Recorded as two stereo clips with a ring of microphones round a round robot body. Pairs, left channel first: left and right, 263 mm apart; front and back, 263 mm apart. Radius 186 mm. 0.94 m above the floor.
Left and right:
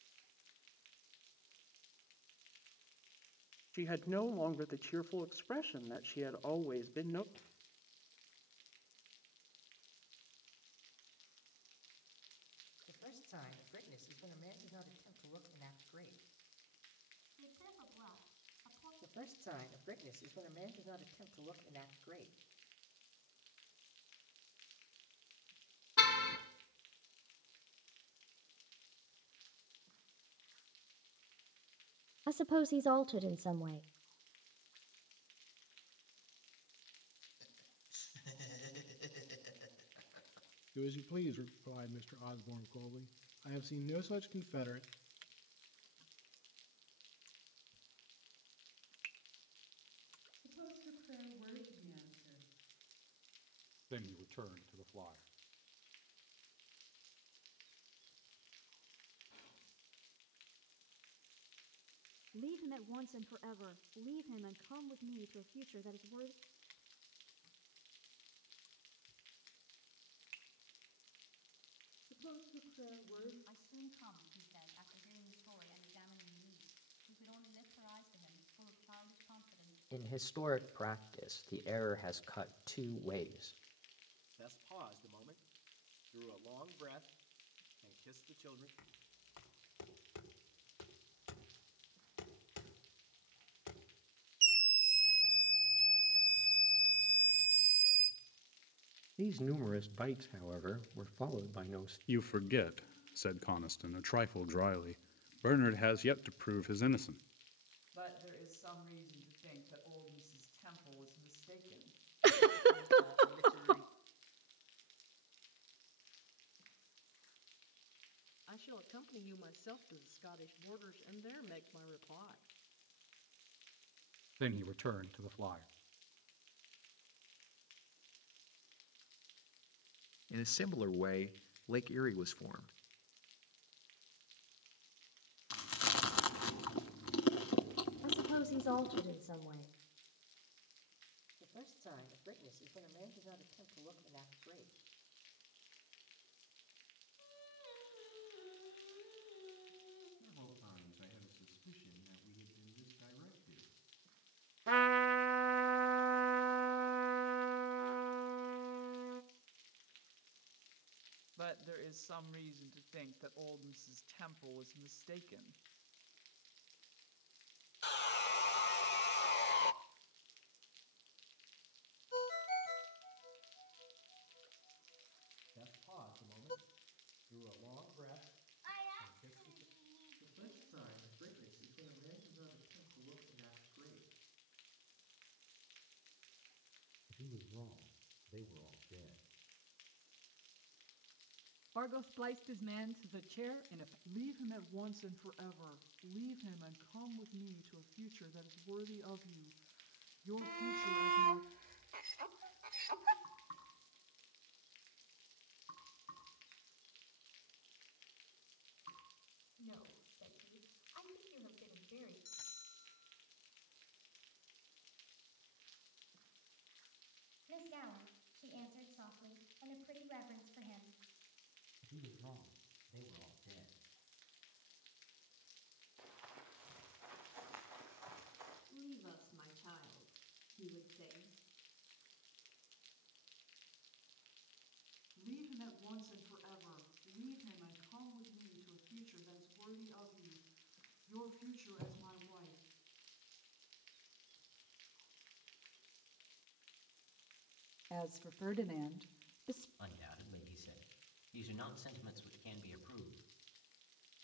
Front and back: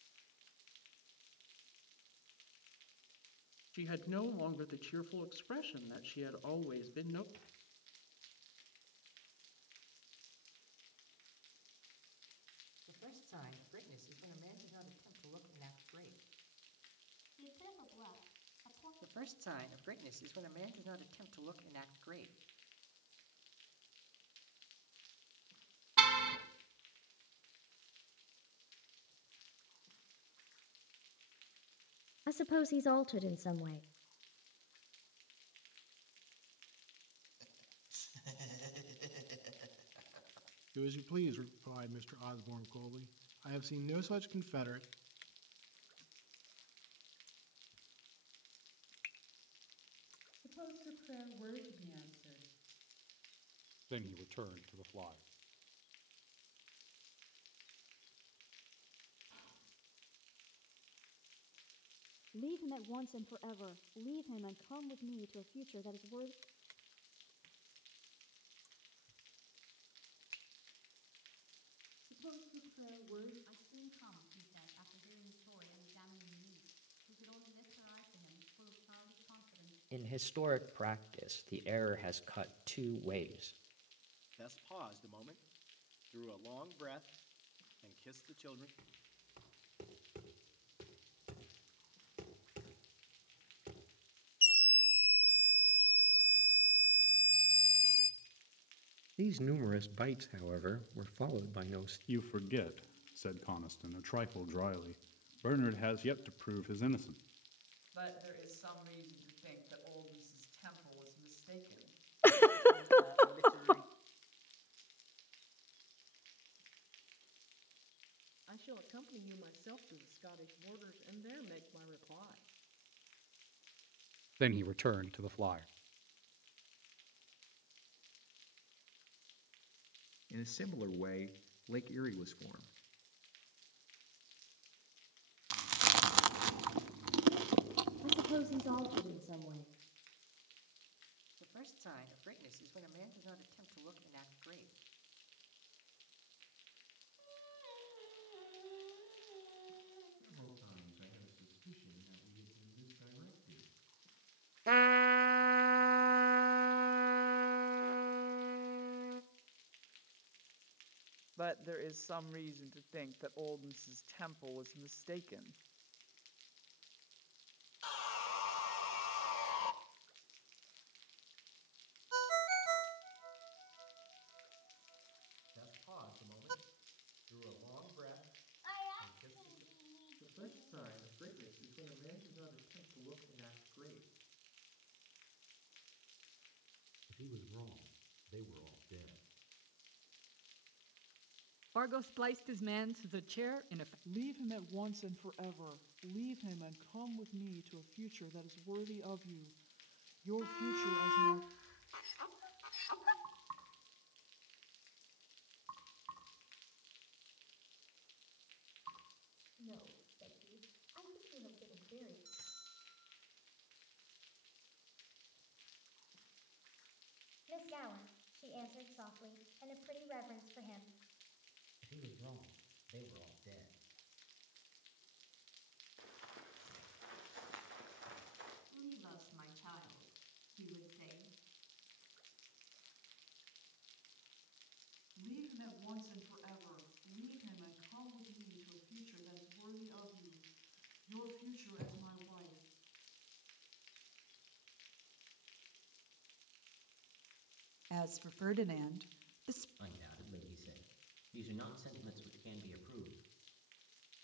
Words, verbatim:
She had no longer the cheerful expression that she had always been known. The first sign of greatness is when a man does not attempt to look and act great. The first sign of greatness is when a man does not attempt to look and act great. I suppose he's altered in some way. Do as you please, replied Mister Osborne coldly. I have seen no such Confederate. Suppose the prayer were to be answered. Then he returned to the flyer. Leave him at once and forever. Leave him and come with me to a future that is worth... Suppose the prayer were... I soon come, he said, after hearing the story and examining the news. We could only lift her eyes to him, full of childish confidence. In historic practice, the error has cut two ways. Bess paused a moment, drew a long breath, and kissed the children. These numerous bites, however, were followed by no... You forget, said Coniston, a trifle dryly. Bernard has yet to prove his innocence. But there is some reason to think that old Missus Temple was mistaken. I shall accompany you myself to the Scottish borders and there make my reply. Then he returned to the flyer. In a similar way, Lake Erie was formed. I suppose he's altered in some way. The first sign of greatness is when a man does not attempt to look and act great. Several times I had a suspicion that we had been misdirected. But there is some reason to think that old Missus Temple was mistaken. Beth paused a moment, drew a long breath, and kissed the... The first sign of greatness is when a man does not attempt to look and act great. She was wrong. They were all dead. Argos placed his man to the chair and... Leave him at once and forever. Leave him and come with me to a future that is worthy of you. Your future is not... No, thank you. I think you have been very... Miss Gower, she answered softly, and a pretty reverence for him. She was wrong. They were all dead. Leave us, my child, he would say. Leave him at once and forever. Leave him and come with me to a future that is worthy of you. Your future as my wife. As for Ferdinand, this... Undoubtedly, he said. These are not sentiments which can be approved.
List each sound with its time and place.
3.7 s a woman speaking: 10° left, 1.2 m
7.3 s a cupboard door: 175° left, 7 m
12.9 s a man speaking: 135° left, 3 m
17.4 s a woman speaking: 70° right, 9 m
19.0 s a man speaking: 155° right, 2 m
26.0 s a car horn: 145° left, 3.5 m
32.3 s a woman speaking: 25° right, 0.6 m
37.4 s laughter: 145° left, 4.5 m
40.8 s a man speaking: 145° left, 0.6 m
44.9 s crushing: 55° right, 0.9 m
50.4 s a woman speaking: 85° right, 7.5 m
53.9 s a man speaking: 140° right, 0.8 m
59.3 s whispering: 140° left, 1.6 m
62.3 s a woman speaking: 70° right, 0.7 m
66.4 s crushing: 100° right, 2.0 m
72.1 s a woman speaking: 140° left, 3 m
73.5 s a woman speaking: 125° left, 4.5 m
79.9 s a man speaking: 155° left, 0.9 m
84.4 s a man speaking: 90° right, 1.7 m
88.8 s knocking: 110° left, 2.5 m
94.4 s a scream: 70° right, 3.5 m
99.2 s a man speaking: 175° right, 0.9 m
102.1 s a man speaking: 50° left, 0.5 m
107.9 s a woman speaking: 160° right, 6 m
112.2 s a giggle: 80° right, 0.7 m
118.5 s a woman speaking: 120° left, 1.5 m
124.4 s a man speaking: 130° right, 0.6 m
130.3 s a man speaking: 60° left, 0.8 m
135.5 s chewing: 145° left, 0.5 m
138.0 s a woman speaking: 110° left, 2 m
141.4 s a man speaking: 165° right, 2.5 m
147.2 s singing: 150° left, 5.5 m
150.2 s a man speaking: 125° left, 5.5 m
154.7 s a trumpet: 130° right, 1.4 m
161.4 s a woman speaking: 100° right, 0.8 m
167.8 s sawing: 45° left, 1.0 m
172.1 s a ringtone: 155° left, 0.7 m
175.6 s a man speaking: 160° right, 4 m
178.6 s a child speaking: 75° right, 4.5 m
180.2 s a man speaking: 90° right, 9.5 m
187.1 s a man speaking: 160° right, 2.5 m
191.8 s a man speaking: 140° right, 0.8 m
194.1 s a woman speaking: 120° right, 1.1 m
200.4 s a shout: 35° right, 1.9 m
203.2 s knocking: 155° left, 9.5 m
209.6 s a woman speaking: 95° left, 4.5 m
212.2 s a bell: 115° left, 2.5 m
217.5 s a woman speaking: 95° right, 5 m
221.8 s a man speaking: 130° right, 6.5 m
226.0 s running footsteps: 140° right, 7.5 m; by 228.6 s 135° right, 11 m
228.7 s a woman speaking: 175° right, 8.5 m
235.2 s a woman speaking: 145° right, 8.5 m
241.8 s a whoosh: 120° right, 4.5 m
247.9 s a woman speaking: 175° right, 1.4 m
249.8 s a man speaking: 120° left, 5 m